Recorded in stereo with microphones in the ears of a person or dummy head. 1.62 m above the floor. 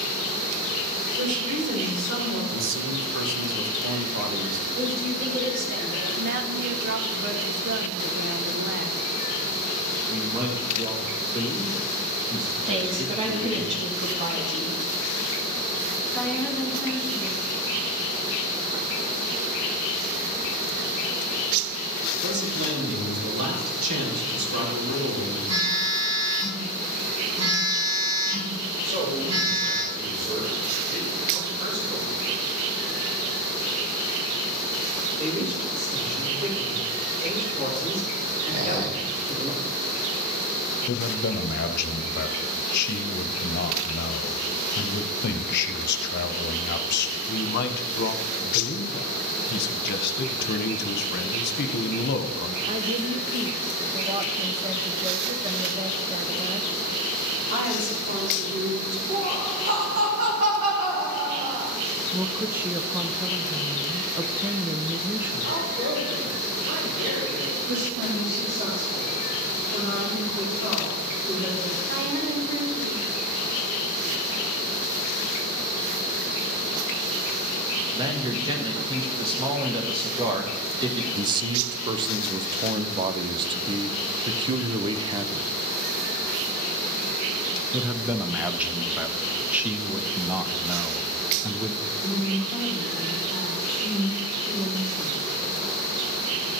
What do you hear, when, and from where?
1.1 s a woman speaking: 70° right (ahead or behind), 6 m
2.5 s a man speaking: 75° right (ahead or behind), 1.9 m
4.8 s a woman speaking: 75° right (ahead or behind), 6 m
6.2 s a woman speaking: 55° right (ahead or behind), 1.6 m
10.1 s a man speaking: 25° right (ahead or behind), 2 m
12.7 s a woman speaking: 40° right (ahead or behind), 3 m
16.1 s a woman speaking: centre (ahead or behind), 3 m
22.2 s a man speaking: 80° right, 6 m
25.5 s a phone buzzing: 40° right (ahead or behind), 4 m
28.8 s a man speaking: 40° right (ahead or behind), 5 m
35.2 s a man speaking: 50° right (ahead or behind), 5.5 m
38.5 s a squeak: 50° right (ahead or behind), 3.5 m
40.9 s a man speaking: 55° left (ahead or behind), 0.9 m
47.3 s a man speaking: 60° left (ahead or behind), 1.0 m
52.7 s a woman speaking: 30° right (ahead or behind), 0.9 m
57.5 s a woman speaking: 55° right (ahead or behind), 4 m
59.1 s laughter: 55° right (ahead or behind), 3.5 m
62.1 s a woman speaking: 10° right (ahead or behind), 0.7 m
65.4 s a woman speaking: 65° right (ahead or behind), 6.5 m
67.7 s a woman speaking: 55° right (ahead or behind), 4.5 m
71.9 s a woman speaking: 65° right (ahead or behind), 5.5 m
77.9 s a man speaking: 30° right (ahead or behind), 1.7 m
81.2 s a man speaking: 25° right (ahead or behind), 0.8 m
87.7 s a man speaking: 5° right (ahead or behind), 0.6 m
92.0 s a woman speaking: 25° right (ahead or behind), 5 m